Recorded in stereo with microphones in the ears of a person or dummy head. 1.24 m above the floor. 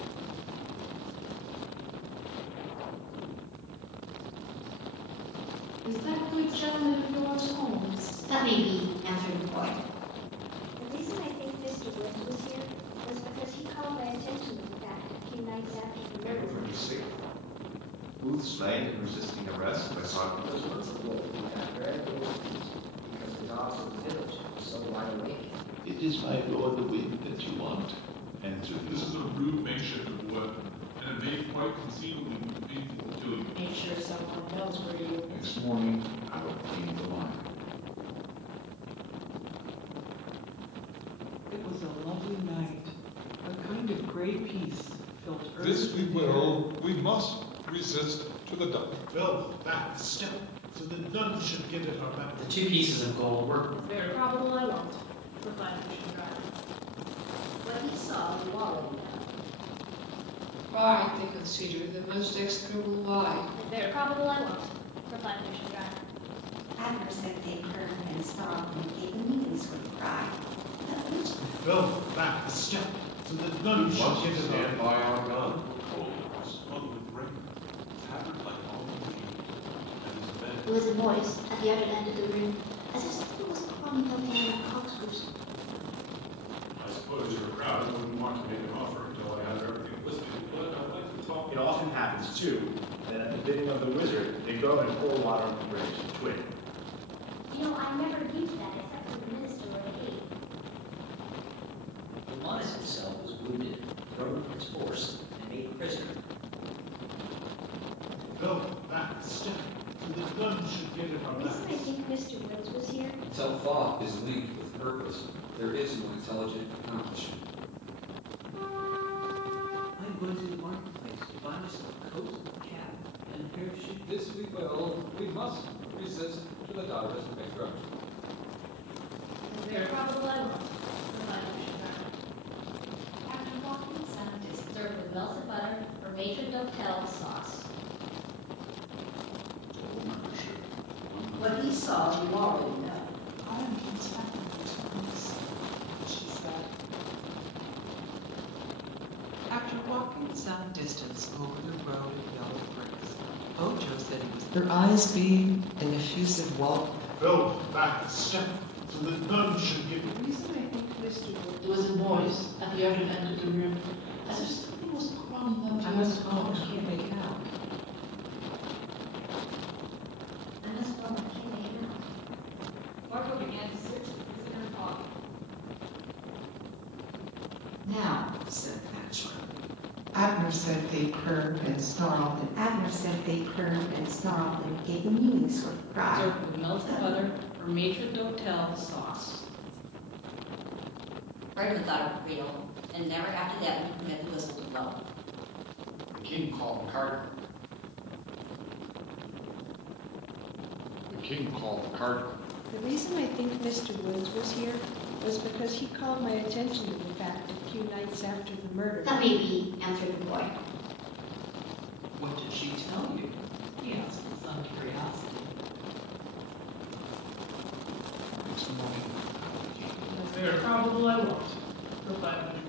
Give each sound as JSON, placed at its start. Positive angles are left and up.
{"t": 5.8, "sound": "a woman speaking", "side_deg": 70, "distance_m": 1.4}
{"t": 8.3, "sound": "a woman speaking", "side_deg": -25, "distance_m": 1.9}
{"t": 10.8, "sound": "a woman speaking", "side_deg": 15, "distance_m": 1.3}
{"t": 16.2, "sound": "a man speaking", "side_deg": -80, "distance_m": 0.8}
{"t": 20.4, "sound": "a man speaking", "side_deg": -10, "distance_m": 1.1}
{"t": 25.8, "sound": "a man speaking", "side_deg": -35, "distance_m": 0.7}
{"t": 28.9, "sound": "a man speaking", "side_deg": -75, "distance_m": 1.7}
{"t": 33.5, "sound": "a woman speaking", "side_deg": 30, "distance_m": 1.4}
{"t": 35.3, "sound": "a man speaking", "side_deg": 10, "distance_m": 1.8}
{"t": 41.5, "sound": "a woman speaking", "side_deg": 15, "distance_m": 0.6}
{"t": 45.6, "sound": "a man speaking", "side_deg": 50, "distance_m": 0.6}
{"t": 48.9, "sound": "a man speaking", "side_deg": -45, "distance_m": 0.7}
{"t": 52.4, "sound": "a man speaking", "side_deg": -50, "distance_m": 0.8}
{"t": 53.7, "sound": "a woman speaking", "side_deg": 55, "distance_m": 1.1}
{"t": 57.6, "sound": "a woman speaking", "side_deg": -20, "distance_m": 0.8}
{"t": 60.7, "sound": "a woman speaking", "side_deg": -40, "distance_m": 0.8}
{"t": 63.6, "sound": "a woman speaking", "side_deg": -5, "distance_m": 0.6}
{"t": 66.8, "sound": "a woman speaking", "side_deg": 20, "distance_m": 1.7}
{"t": 71.4, "sound": "a man speaking", "side_deg": 45, "distance_m": 0.8}
{"t": 73.7, "sound": "a man speaking", "side_deg": -35, "distance_m": 0.7}
{"t": 75.7, "sound": "a man speaking", "side_deg": 15, "distance_m": 1.1}
{"t": 80.7, "sound": "a woman speaking", "side_deg": 45, "distance_m": 1.1}
{"t": 84.2, "sound": "a guitar", "side_deg": 15, "distance_m": 1.6}
{"t": 86.8, "sound": "a man speaking", "side_deg": -55, "distance_m": 2.0}
{"t": 91.5, "sound": "a man speaking", "side_deg": -85, "distance_m": 1.2}
{"t": 97.5, "sound": "a woman speaking", "side_deg": 15, "distance_m": 2.0}
{"t": 102.3, "sound": "a man speaking", "side_deg": -35, "distance_m": 0.8}
{"t": 108.1, "sound": "a man speaking", "side_deg": -45, "distance_m": 1.2}
{"t": 111.3, "sound": "a woman speaking", "side_deg": 30, "distance_m": 0.8}
{"t": 113.2, "sound": "a man speaking", "side_deg": -25, "distance_m": 0.7}
{"t": 118.5, "sound": "a trumpet", "side_deg": 70, "distance_m": 1.9}
{"t": 120.0, "sound": "a man speaking", "side_deg": -40, "distance_m": 1.1}
{"t": 124.0, "sound": "a man speaking", "side_deg": 5, "distance_m": 0.8}
{"t": 129.5, "sound": "a woman speaking", "side_deg": -50, "distance_m": 0.5}
{"t": 133.3, "sound": "a woman speaking", "side_deg": -5, "distance_m": 1.2}
{"t": 134.7, "sound": "a woman speaking", "side_deg": 30, "distance_m": 1.0}
{"t": 139.7, "sound": "a man speaking", "side_deg": 65, "distance_m": 1.1}
{"t": 141.4, "sound": "a woman speaking", "side_deg": 25, "distance_m": 1.6}
{"t": 143.5, "sound": "a woman speaking", "side_deg": -65, "distance_m": 1.3}
{"t": 149.5, "sound": "a woman speaking", "side_deg": -85, "distance_m": 0.6}
{"t": 154.5, "sound": "a woman speaking", "side_deg": 30, "distance_m": 0.5}
{"t": 156.9, "sound": "a man speaking", "side_deg": -15, "distance_m": 1.6}
{"t": 160.1, "sound": "a woman speaking", "side_deg": -15, "distance_m": 0.6}
{"t": 161.6, "sound": "a woman speaking", "side_deg": -30, "distance_m": 0.9}
{"t": 165.8, "sound": "a woman speaking", "side_deg": 15, "distance_m": 1.2}
{"t": 170.6, "sound": "a woman speaking", "side_deg": -35, "distance_m": 1.7}
{"t": 173.1, "sound": "a man speaking", "side_deg": -30, "distance_m": 1.4}
{"t": 177.8, "sound": "a woman speaking", "side_deg": -85, "distance_m": 1.2}
{"t": 180.1, "sound": "a woman speaking", "side_deg": -70, "distance_m": 1.2}
{"t": 182.6, "sound": "a woman speaking", "side_deg": -45, "distance_m": 0.7}
{"t": 186.1, "sound": "a woman speaking", "side_deg": 40, "distance_m": 0.8}
{"t": 191.6, "sound": "a woman speaking", "side_deg": -70, "distance_m": 0.9}
{"t": 196.1, "sound": "a man speaking", "side_deg": -60, "distance_m": 1.0}
{"t": 201.1, "sound": "a man speaking", "side_deg": -5, "distance_m": 0.5}
{"t": 202.7, "sound": "a woman speaking", "side_deg": 25, "distance_m": 0.5}
{"t": 209.1, "sound": "a woman speaking", "side_deg": 55, "distance_m": 1.1}
{"t": 212.1, "sound": "a woman speaking", "side_deg": -55, "distance_m": 0.9}
{"t": 218.4, "sound": "a man speaking", "side_deg": 60, "distance_m": 0.7}
{"t": 220.2, "sound": "a woman speaking", "side_deg": 80, "distance_m": 1.8}